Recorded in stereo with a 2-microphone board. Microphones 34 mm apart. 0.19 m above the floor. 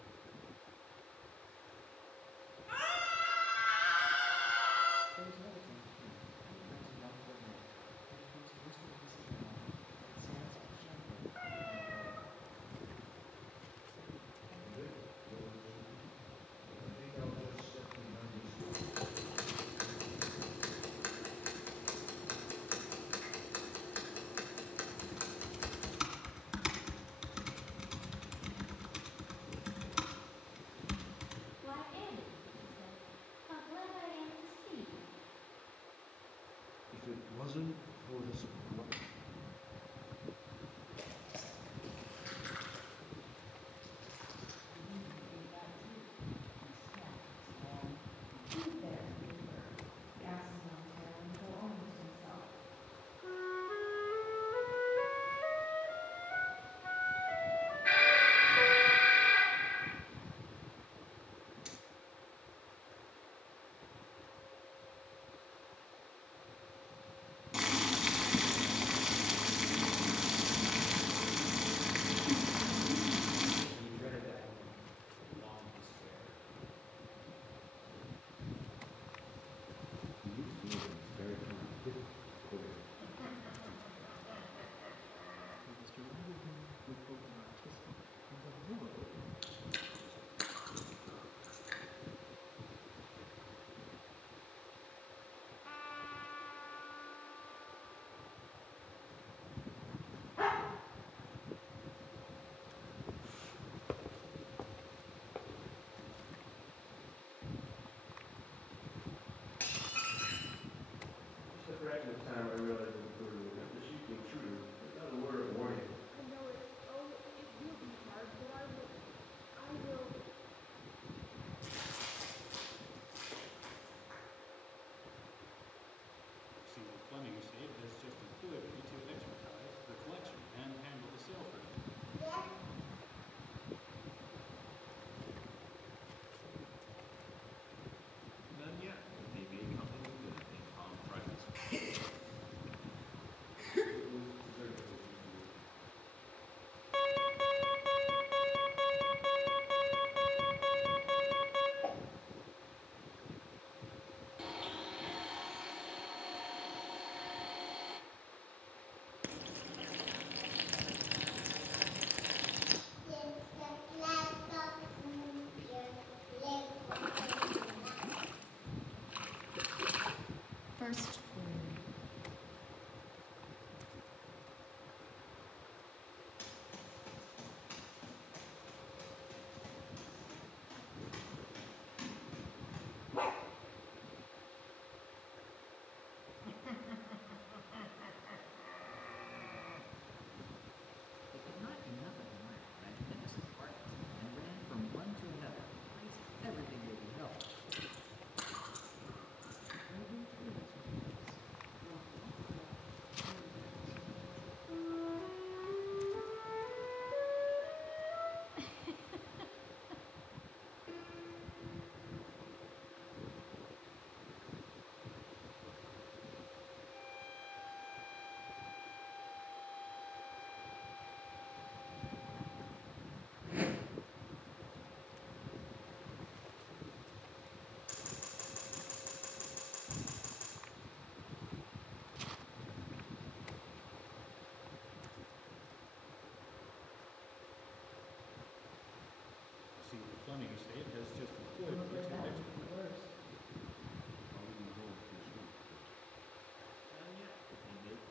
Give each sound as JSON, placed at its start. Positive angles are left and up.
{"t": 2.7, "sound": "a scream", "side_deg": 55, "distance_m": 4.5}
{"t": 5.2, "sound": "a man speaking", "side_deg": 55, "distance_m": 3.5}
{"t": 11.3, "sound": "a cat meowing", "side_deg": 35, "distance_m": 4.0}
{"t": 14.4, "sound": "a man speaking", "side_deg": 35, "distance_m": 7.5}
{"t": 18.6, "sound": "ticking", "side_deg": 85, "distance_m": 1.9}
{"t": 25.0, "sound": "typing on a keyboard", "side_deg": -15, "distance_m": 1.7}
{"t": 31.6, "sound": "a woman speaking", "side_deg": 75, "distance_m": 5.5}
{"t": 36.9, "sound": "a man speaking", "side_deg": 25, "distance_m": 1.9}
{"t": 38.9, "sound": "a snare drum", "side_deg": -50, "distance_m": 2.0}
{"t": 41.0, "sound": "tearing paper", "side_deg": 50, "distance_m": 4.5}
{"t": 44.7, "sound": "a woman speaking", "side_deg": 80, "distance_m": 7.0}
{"t": 48.5, "sound": "a woman speaking", "side_deg": 20, "distance_m": 4.5}
{"t": 53.2, "sound": "a flute", "side_deg": 60, "distance_m": 1.2}
{"t": 57.9, "sound": "an alarm", "side_deg": 45, "distance_m": 2.0}
{"t": 61.6, "sound": "a dropped coin", "side_deg": -25, "distance_m": 1.1}
{"t": 67.5, "sound": "boiling", "side_deg": -10, "distance_m": 1.6}
{"t": 73.8, "sound": "a man speaking", "side_deg": 45, "distance_m": 4.5}
{"t": 80.2, "sound": "a man speaking", "side_deg": 40, "distance_m": 4.0}
{"t": 83.0, "sound": "laughter", "side_deg": 35, "distance_m": 5.0}
{"t": 85.7, "sound": "a man speaking", "side_deg": -40, "distance_m": 1.5}
{"t": 89.4, "sound": "chewing", "side_deg": 25, "distance_m": 2.0}
{"t": 95.6, "sound": "a trumpet", "side_deg": 40, "distance_m": 1.3}
{"t": 100.4, "sound": "a dog barking", "side_deg": 70, "distance_m": 5.0}
{"t": 103.1, "sound": "footsteps", "side_deg": 10, "distance_m": 0.7}
{"t": 109.6, "sound": "dishes clattering", "side_deg": 70, "distance_m": 2.0}
{"t": 111.4, "sound": "a man speaking", "side_deg": 50, "distance_m": 9.5}
{"t": 116.1, "sound": "a woman speaking", "side_deg": 25, "distance_m": 3.0}
{"t": 121.6, "sound": "a crack", "side_deg": 70, "distance_m": 6.5}
{"t": 126.6, "sound": "a man speaking", "side_deg": -5, "distance_m": 2.0}
{"t": 132.1, "sound": "a child speaking", "side_deg": 40, "distance_m": 5.0}
{"t": 138.5, "sound": "a man speaking", "side_deg": 35, "distance_m": 2.0}
{"t": 141.6, "sound": "a gasp", "side_deg": 15, "distance_m": 3.5}
{"t": 143.9, "sound": "a man speaking", "side_deg": 45, "distance_m": 8.5}
{"t": 146.9, "sound": "an alarm", "side_deg": 0, "distance_m": 1.1}
{"t": 151.8, "sound": "a whoosh", "side_deg": 50, "distance_m": 0.6}
{"t": 154.4, "sound": "a blender", "side_deg": -20, "distance_m": 0.9}
{"t": 159.2, "sound": "frying", "side_deg": -75, "distance_m": 0.6}
{"t": 163.1, "sound": "singing", "side_deg": 40, "distance_m": 10.0}
{"t": 166.9, "sound": "a splash", "side_deg": -50, "distance_m": 0.8}
{"t": 170.8, "sound": "a woman speaking", "side_deg": 15, "distance_m": 1.4}
{"t": 176.4, "sound": "running footsteps", "side_deg": 90, "distance_m": 4.5}
{"t": 183.1, "sound": "a dog barking", "side_deg": 55, "distance_m": 1.6}
{"t": 186.4, "sound": "laughter", "side_deg": 30, "distance_m": 1.6}
{"t": 191.3, "sound": "a man speaking", "side_deg": 45, "distance_m": 1.8}
{"t": 197.4, "sound": "chewing", "side_deg": 40, "distance_m": 5.0}
{"t": 199.9, "sound": "a woman speaking", "side_deg": 30, "distance_m": 3.0}
{"t": 204.7, "sound": "a flute", "side_deg": 15, "distance_m": 2.5}
{"t": 208.6, "sound": "a giggle", "side_deg": -40, "distance_m": 0.8}
{"t": 210.9, "sound": "a piano", "side_deg": 70, "distance_m": 2.5}
{"t": 216.9, "sound": "a violin", "side_deg": 40, "distance_m": 2.5}
{"t": 223.4, "sound": "a whoosh", "side_deg": -60, "distance_m": 0.7}
{"t": 227.9, "sound": "scissors", "side_deg": 75, "distance_m": 5.5}
{"t": 239.8, "sound": "a man speaking", "side_deg": 5, "distance_m": 2.5}
{"t": 241.7, "sound": "a woman speaking", "side_deg": 60, "distance_m": 7.0}
{"t": 244.3, "sound": "a man speaking", "side_deg": -25, "distance_m": 1.1}
{"t": 246.9, "sound": "a man speaking", "side_deg": 30, "distance_m": 2.5}